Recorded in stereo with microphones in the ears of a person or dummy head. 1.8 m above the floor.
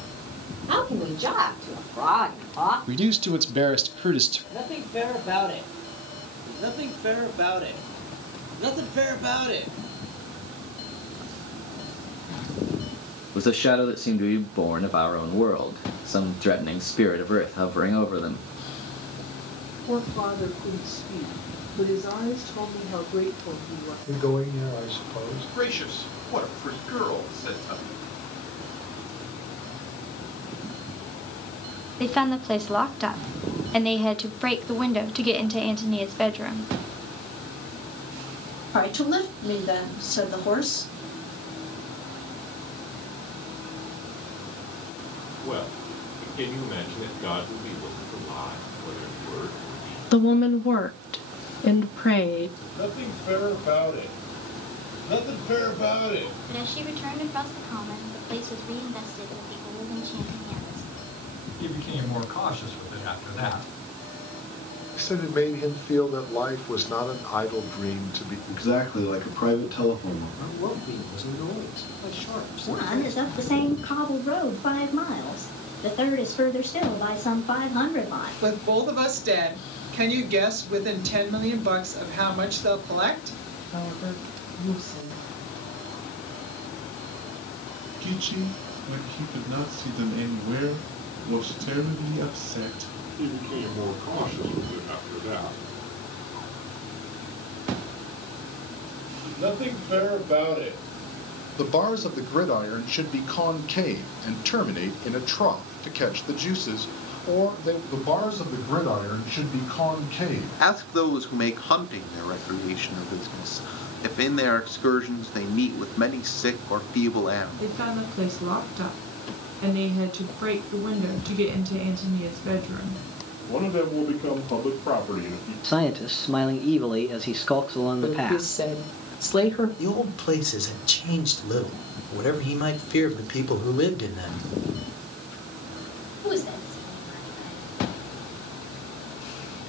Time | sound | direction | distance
0.7 | a woman speaking | 40° right (ahead or behind) | 1.8 m
2.9 | a man speaking | 35° right (ahead or behind) | 0.7 m
4.5 | a man speaking | 10° left (ahead or behind) | 2 m
6.5 | a man speaking | 75° right (ahead or behind) | 1.0 m
13.3 | a man speaking | 55° left (ahead or behind) | 0.7 m
19.9 | a woman speaking | 60° left (ahead or behind) | 1.7 m
24.1 | a man speaking | 30° left (ahead or behind) | 3 m
25.6 | a man speaking | 55° left (ahead or behind) | 4 m
32.0 | a woman speaking | centre (ahead or behind) | 1.0 m
38.7 | a woman speaking | 70° left (ahead or behind) | 3 m
45.4 | a man speaking | 20° left (ahead or behind) | 2 m
50.1 | a woman speaking | 65° left (ahead or behind) | 0.5 m
52.6 | a man speaking | 85° left | 4 m
56.5 | a woman speaking | 10° right (ahead or behind) | 1.8 m
61.6 | a man speaking | 70° left (ahead or behind) | 6 m
65.0 | a man speaking | 15° left (ahead or behind) | 1.3 m
68.5 | a man speaking | 55° left (ahead or behind) | 3.5 m
70.4 | a man speaking | 70° left (ahead or behind) | 4.5 m
72.7 | a woman speaking | 45° left (ahead or behind) | 3 m
78.4 | a woman speaking | 65° right (ahead or behind) | 1.6 m
83.7 | a woman speaking | 45° left (ahead or behind) | 2.5 m
88.0 | a man speaking | 85° right | 3 m
93.2 | a man speaking | 60° right (ahead or behind) | 5 m
99.2 | a man speaking | 45° right (ahead or behind) | 3 m
101.6 | a man speaking | 50° left (ahead or behind) | 1.2 m
107.9 | a man speaking | 40° left (ahead or behind) | 3.5 m
110.6 | a man speaking | 75° left (ahead or behind) | 0.8 m
117.6 | a woman speaking | 75° right (ahead or behind) | 1.6 m
123.5 | a man speaking | 45° left (ahead or behind) | 3 m
125.6 | a man speaking | 5° left (ahead or behind) | 0.8 m
128.0 | a woman speaking | 25° left (ahead or behind) | 1.7 m
129.8 | a man speaking | 80° left | 2.0 m
136.2 | a woman speaking | 70° left (ahead or behind) | 6 m